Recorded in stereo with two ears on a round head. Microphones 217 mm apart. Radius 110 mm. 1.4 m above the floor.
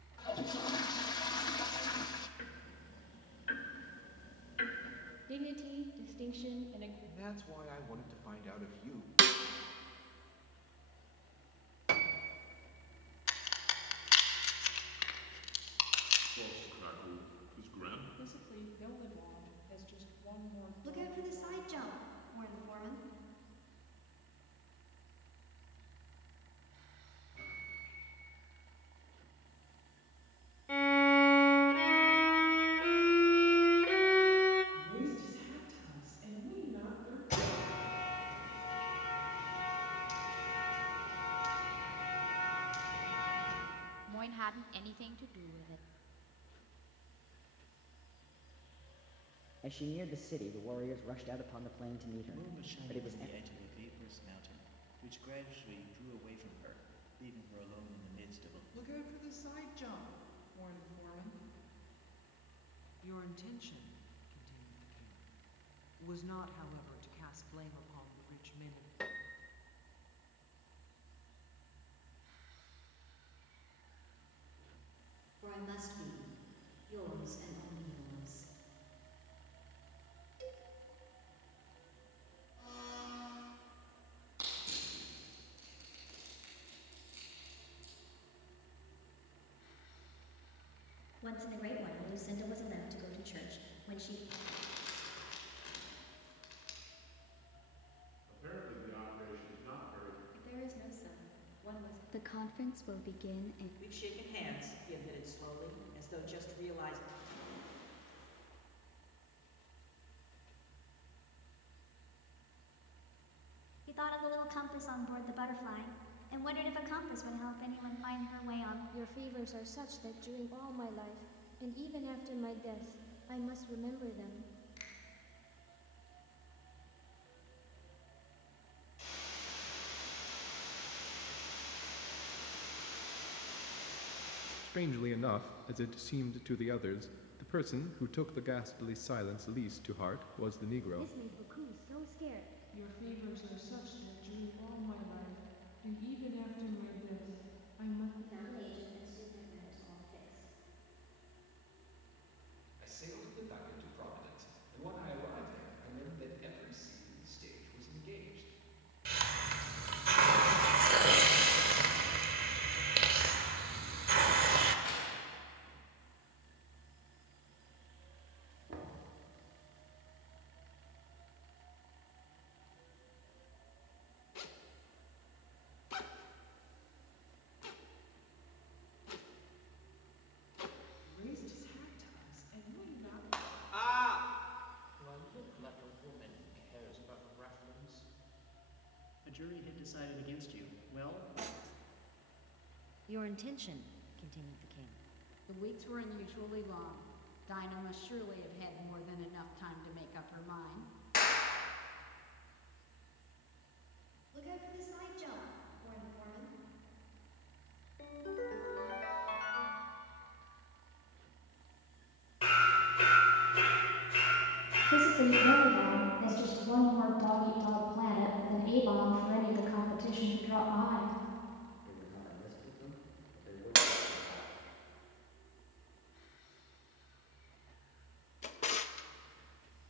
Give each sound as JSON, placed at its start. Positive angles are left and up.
{"t": 0.2, "sound": "a toilet flushing", "side_deg": 20, "distance_m": 0.7}
{"t": 2.4, "sound": "ticking", "side_deg": 35, "distance_m": 1.4}
{"t": 5.3, "sound": "a woman speaking", "side_deg": -35, "distance_m": 2.5}
{"t": 7.1, "sound": "a man speaking", "side_deg": 5, "distance_m": 1.9}
{"t": 9.2, "sound": "a snare drum", "side_deg": -50, "distance_m": 0.7}
{"t": 11.9, "sound": "a piano", "side_deg": -60, "distance_m": 0.8}
{"t": 13.3, "sound": "a crack", "side_deg": 65, "distance_m": 1.3}
{"t": 16.4, "sound": "a man speaking", "side_deg": -65, "distance_m": 2.5}
{"t": 18.2, "sound": "a woman speaking", "side_deg": 40, "distance_m": 2.0}
{"t": 20.8, "sound": "a woman speaking", "side_deg": -70, "distance_m": 3.5}
{"t": 27.4, "sound": "a microwave", "side_deg": -75, "distance_m": 10.0}
{"t": 30.7, "sound": "a violin", "side_deg": 10, "distance_m": 1.2}
{"t": 34.7, "sound": "a woman speaking", "side_deg": -35, "distance_m": 8.0}
{"t": 37.3, "sound": "an alarm", "side_deg": 35, "distance_m": 7.5}
{"t": 44.1, "sound": "a woman speaking", "side_deg": -60, "distance_m": 0.7}
{"t": 49.6, "sound": "a man speaking", "side_deg": 0, "distance_m": 0.8}
{"t": 52.3, "sound": "a man speaking", "side_deg": -35, "distance_m": 1.9}
{"t": 58.7, "sound": "a woman speaking", "side_deg": 50, "distance_m": 3.0}
{"t": 63.0, "sound": "a woman speaking", "side_deg": 75, "distance_m": 1.4}
{"t": 69.0, "sound": "a piano", "side_deg": 5, "distance_m": 0.5}
{"t": 75.4, "sound": "a woman speaking", "side_deg": -35, "distance_m": 3.5}
{"t": 80.4, "sound": "a cowbell", "side_deg": -80, "distance_m": 2.5}
{"t": 82.6, "sound": "a blender", "side_deg": 20, "distance_m": 4.0}
{"t": 84.4, "sound": "crushing", "side_deg": -10, "distance_m": 8.0}
{"t": 91.2, "sound": "a woman speaking", "side_deg": 45, "distance_m": 2.5}
{"t": 94.3, "sound": "crumpling", "side_deg": 65, "distance_m": 4.0}
{"t": 98.3, "sound": "a man speaking", "side_deg": -65, "distance_m": 4.0}
{"t": 100.3, "sound": "a woman speaking", "side_deg": 35, "distance_m": 3.0}
{"t": 102.1, "sound": "a woman speaking", "side_deg": 40, "distance_m": 0.6}
{"t": 103.8, "sound": "a man speaking", "side_deg": 40, "distance_m": 3.5}
{"t": 107.1, "sound": "a splash", "side_deg": 70, "distance_m": 7.5}
{"t": 113.9, "sound": "a woman speaking", "side_deg": 60, "distance_m": 1.7}
{"t": 118.9, "sound": "a woman speaking", "side_deg": -15, "distance_m": 1.7}
{"t": 124.8, "sound": "a finger snap", "side_deg": 25, "distance_m": 2.5}
{"t": 129.0, "sound": "a hiss", "side_deg": 30, "distance_m": 7.0}
{"t": 134.7, "sound": "a man speaking", "side_deg": 45, "distance_m": 0.5}
{"t": 141.0, "sound": "a woman speaking", "side_deg": -55, "distance_m": 0.9}
{"t": 142.7, "sound": "a woman speaking", "side_deg": 85, "distance_m": 3.0}
{"t": 148.2, "sound": "a woman speaking", "side_deg": -5, "distance_m": 4.5}
{"t": 152.8, "sound": "a man speaking", "side_deg": -35, "distance_m": 5.5}
{"t": 159.1, "sound": "a hiss", "side_deg": -40, "distance_m": 1.3}
{"t": 164.8, "sound": "keys jangling", "side_deg": 40, "distance_m": 6.0}
{"t": 168.7, "sound": "knocking", "side_deg": -45, "distance_m": 2.5}
{"t": 174.3, "sound": "a zipper", "side_deg": 75, "distance_m": 1.2}
{"t": 181.0, "sound": "a woman speaking", "side_deg": 70, "distance_m": 3.5}
{"t": 183.3, "sound": "a scream", "side_deg": 5, "distance_m": 3.0}
{"t": 185.0, "sound": "a woman speaking", "side_deg": 0, "distance_m": 4.5}
{"t": 189.2, "sound": "a man speaking", "side_deg": 65, "distance_m": 2.5}
{"t": 191.4, "sound": "cutlery clinking", "side_deg": -30, "distance_m": 1.0}
{"t": 193.1, "sound": "a woman speaking", "side_deg": -35, "distance_m": 0.8}
{"t": 195.5, "sound": "a woman speaking", "side_deg": 55, "distance_m": 1.7}
{"t": 201.1, "sound": "a clap", "side_deg": 40, "distance_m": 1.6}
{"t": 204.3, "sound": "a woman speaking", "side_deg": -50, "distance_m": 7.5}
{"t": 208.0, "sound": "a ringtone", "side_deg": 40, "distance_m": 3.0}
{"t": 212.4, "sound": "hammering", "side_deg": 25, "distance_m": 4.0}
{"t": 214.9, "sound": "a woman speaking", "side_deg": 55, "distance_m": 2.5}
{"t": 221.9, "sound": "a man speaking", "side_deg": 50, "distance_m": 4.0}
{"t": 223.8, "sound": "breaking glass", "side_deg": -50, "distance_m": 2.0}
{"t": 228.4, "sound": "a drawer", "side_deg": 30, "distance_m": 0.7}